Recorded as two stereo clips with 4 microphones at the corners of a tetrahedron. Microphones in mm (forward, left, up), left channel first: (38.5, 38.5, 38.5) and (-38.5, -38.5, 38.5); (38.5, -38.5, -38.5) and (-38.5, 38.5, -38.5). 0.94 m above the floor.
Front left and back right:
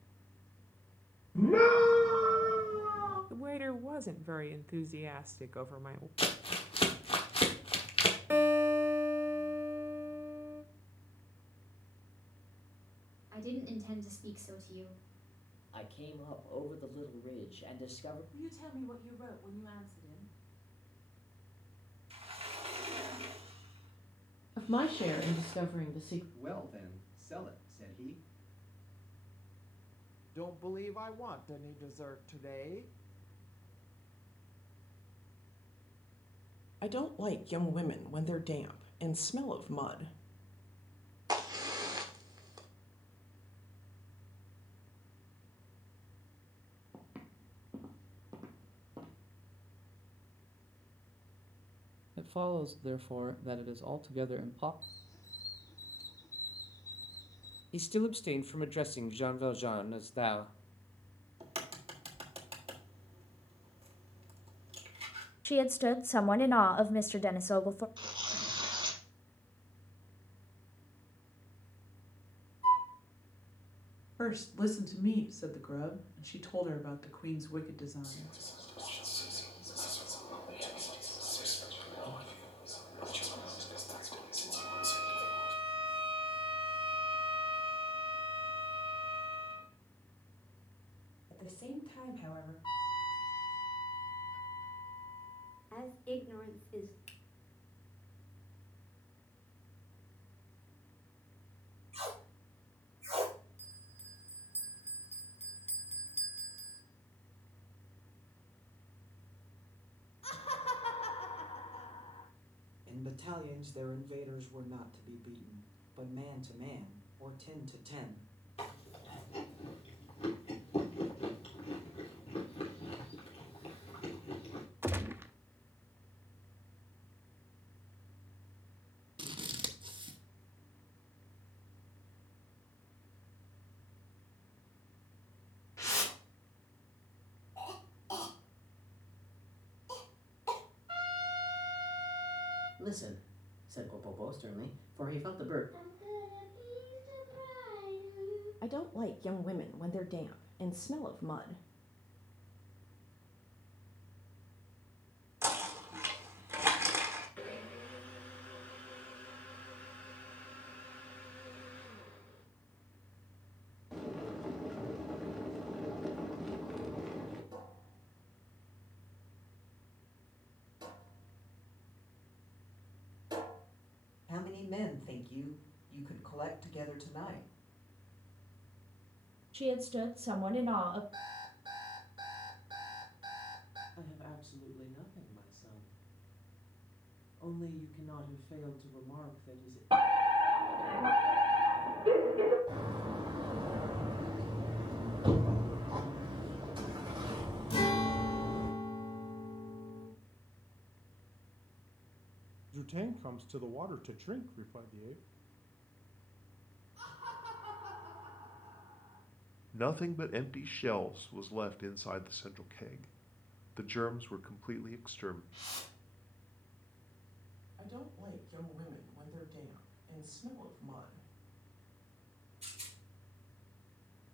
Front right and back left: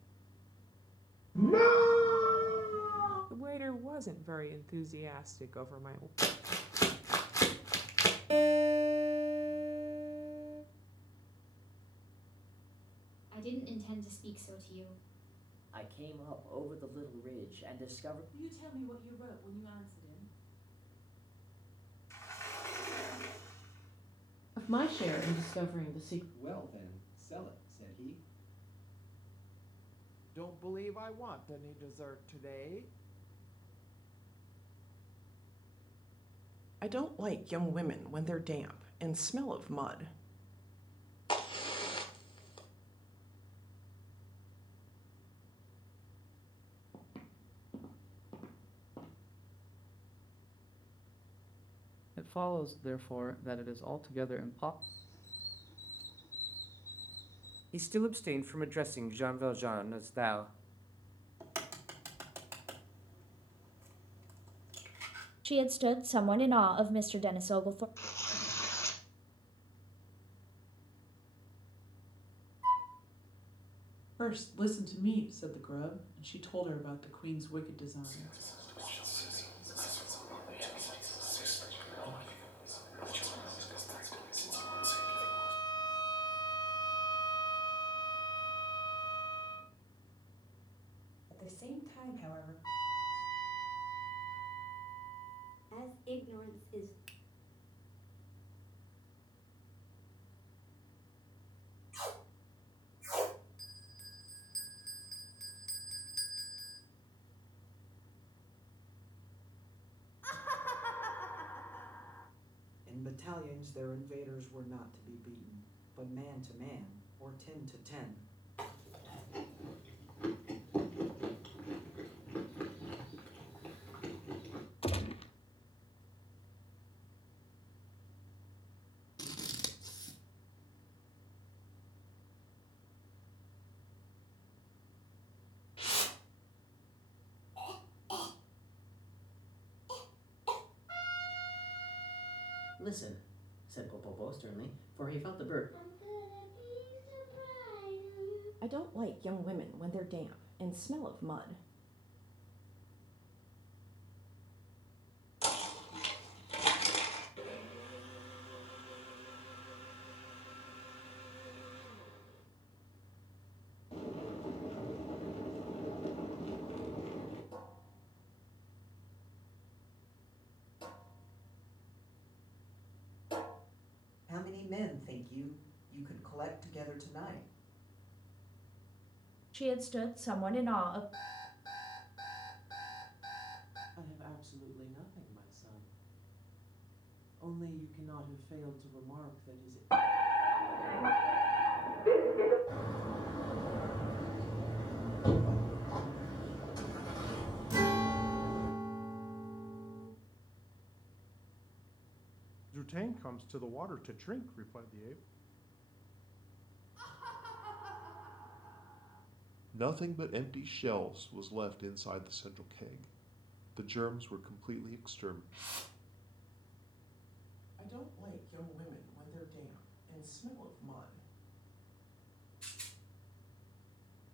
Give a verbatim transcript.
No! The waiter wasn't very enthusiastic over my... I didn't intend to speak so to you. I came up over the little ridge and discovered... Will you tell me what you wrote when you answered him? Of my share in discovering the secret... Well then, sell it, said he. Don't believe I want any dessert today. I don't like young women when they're damp and smell of mud. It follows, therefore, that it is altogether impossible. He still abstained from addressing Jean Valjean as thou. She had stood somewhat in awe of Mister Dennis Oglethorpe. First, listen to me, said the grub, and she told her about the Queen's wicked design. Time, however, as ignorance is in battalions, their invaders were not to be beaten, but man to man, or ten to ten. Listen, said Popopo sternly, for he felt the bird. I don't like young women when they're damp and smell of mud. How many men, think you, you could collect together tonight? She had stood somewhat in awe of... I have absolutely nothing, my son. Only you cannot have failed to remark that his... Zutang comes to the water to drink, replied the ape. Nothing but empty shells was left inside the central keg. The germs were completely exterminated. I don't like young women when they're damp and smell of mud.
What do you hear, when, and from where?
1.4 s a scream: 10° right, 1.1 m; by 3.2 s 65° right, 1.8 m
3.3 s a woman speaking: 165° left, 0.6 m
6.2 s crumpling: 15° left, 1.4 m
8.3 s a guitar: 155° left, 1.7 m
13.3 s a woman speaking: 75° right, 3 m
15.7 s a man speaking: 65° left, 1.4 m
18.3 s a woman speaking: 10° right, 3.5 m
22.1 s a sliding door: 110° right, 1.2 m
24.6 s a woman speaking: 5° left, 1.0 m
26.3 s a man speaking: 50° right, 2.5 m
30.4 s a woman speaking: straight ahead, 0.7 m
36.8 s a woman speaking: 55° left, 0.8 m
41.3 s a crack: 85° right, 1.4 m
46.9 s footsteps: 55° right, 1.7 m; by 49.2 s 95° right, 2 m
52.2 s a man speaking: 120° right, 0.6 m
54.8 s a squeak: 5° left, 0.7 m
57.7 s a man speaking: 65° left, 0.6 m
61.4 s a crack: 160° right, 1.5 m
65.5 s a woman speaking: 115° left, 0.6 m
68.0 s tearing paper: 105° right, 1.4 m
72.6 s a flute: 70° left, 4 m
74.2 s a woman speaking: 10° right, 1.9 m
78.0 s whispering: 25° left, 2 m
84.5 s a violin: 95° right, 0.7 m
91.3 s a woman speaking: 15° left, 4 m
92.6 s a trumpet: 5° left, 1.5 m
95.7 s a woman speaking: 30° right, 2.5 m
97.1 s a finger snap: 45° left, 1.3 m
101.9 s tape being pulled: 140° right, 4.5 m
103.6 s a bell: 40° left, 1.9 m
110.2 s laughter: 25° left, 1.2 m
112.9 s a man speaking: 150° right, 3 m
118.6 s chewing: 30° left, 3.5 m
124.8 s a gunshot: 70° right, 0.6 m
129.2 s scissors: 95° right, 1.0 m
135.8 s a whoosh: 15° right, 2.5 m
137.6 s a cough: 15° right, 3.5 m
140.9 s a trumpet: 95° right, 5.5 m
142.8 s a man speaking: 85° right, 2.5 m
145.7 s singing: 85° right, 5.5 m
148.6 s a woman speaking: 95° left, 0.6 m
155.4 s knocking: 70° right, 1.5 m
157.4 s a blender: 30° right, 3 m
163.9 s boiling: 45° right, 2 m
167.5 s a cupboard door: 85° right, 5.5 m
174.3 s a woman speaking: 15° left, 5.5 m
179.5 s a woman speaking: 130° right, 1.7 m
181.1 s an alarm clock: 95° right, 5.5 m
184.0 s a woman speaking: 80° left, 1.6 m
189.9 s a fire alarm: 105° right, 5 m
192.7 s a door slam: 95° right, 3.5 m
197.7 s a guitar: 75° left, 4 m
202.7 s a man speaking: 120° right, 0.5 m
207.0 s laughter: 140° right, 5 m
209.7 s a man speaking: 120° left, 0.7 m
215.5 s a whoosh: 65° left, 4 m
217.8 s a woman speaking: 90° right, 6 m
222.6 s a rattle: 125° right, 4 m